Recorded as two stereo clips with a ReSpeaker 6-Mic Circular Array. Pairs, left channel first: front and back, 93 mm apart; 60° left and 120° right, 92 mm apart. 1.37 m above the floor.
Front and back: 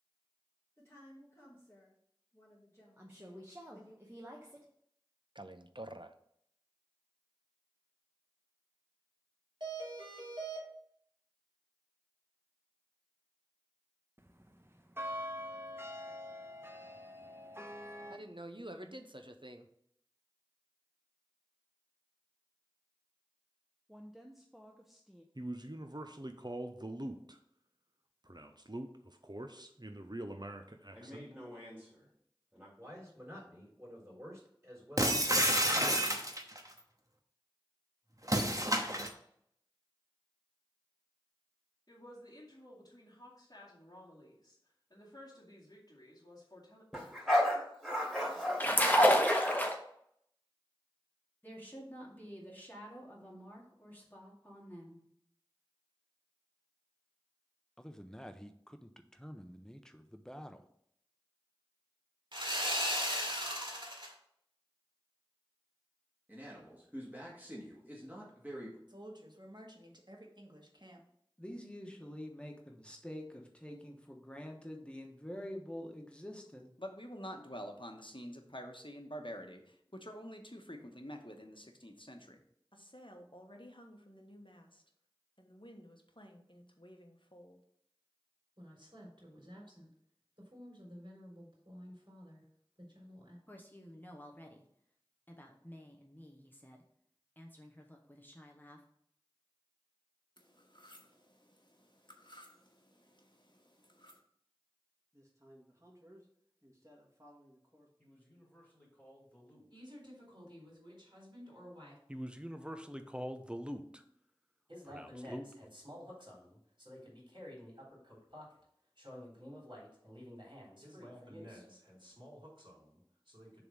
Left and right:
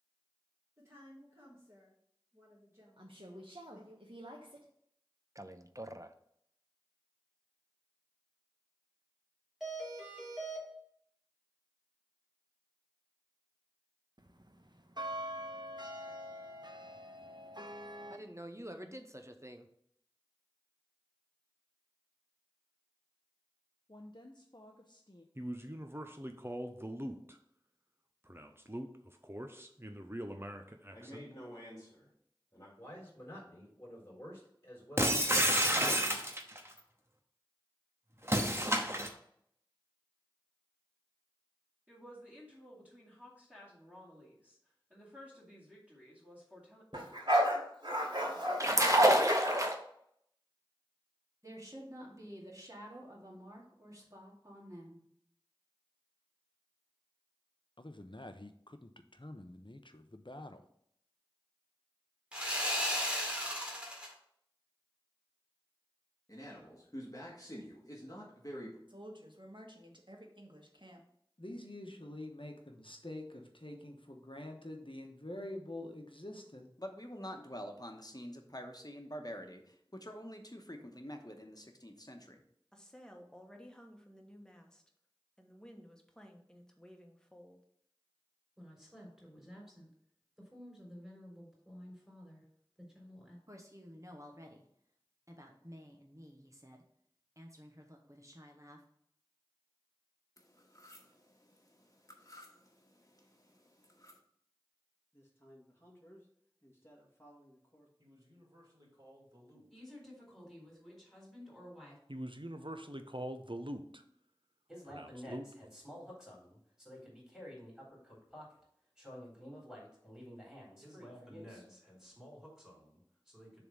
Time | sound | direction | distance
0.8 | a woman speaking | 60° right | 2.0 m
3.0 | a woman speaking | 115° right | 1.0 m
5.3 | a man speaking | 165° right | 0.6 m
9.6 | a doorbell | 155° left | 2 m
14.2 | a bell | 125° right | 0.6 m
18.1 | a man speaking | 175° right | 0.7 m
23.9 | a woman speaking | 95° left | 0.6 m
25.4 | a man speaking | 175° right | 0.5 m
30.9 | a man speaking | 110° left | 2.5 m
32.8 | a man speaking | 120° left | 3.5 m
35.0 | breaking glass | 160° right | 0.8 m
41.9 | a woman speaking | 45° right | 2.5 m
46.9 | a dog barking | 90° right | 2.5 m
48.6 | a splash | 70° right | 0.9 m
51.4 | a woman speaking | 70° right | 2 m
57.8 | a man speaking | 85° left | 0.6 m
62.3 | sawing | 165° left | 1.7 m
66.3 | a man speaking | 110° left | 1.5 m
68.9 | a woman speaking | 145° right | 1.4 m
71.4 | a man speaking | 80° left | 1.1 m
76.8 | a man speaking | 20° left | 0.9 m
82.7 | a woman speaking | 20° right | 1.1 m
88.6 | a woman speaking | 155° left | 4 m
93.5 | a woman speaking | 70° right | 0.9 m
100.4 | cutlery clinking | 15° left | 1.1 m
105.1 | a man speaking | 125° left | 2 m
108.0 | a man speaking | 70° right | 3 m
109.7 | a woman speaking | 150° left | 4 m
112.1 | a man speaking | 100° right | 0.7 m
114.7 | a man speaking | 155° left | 3.5 m
120.8 | a man speaking | 155° left | 4 m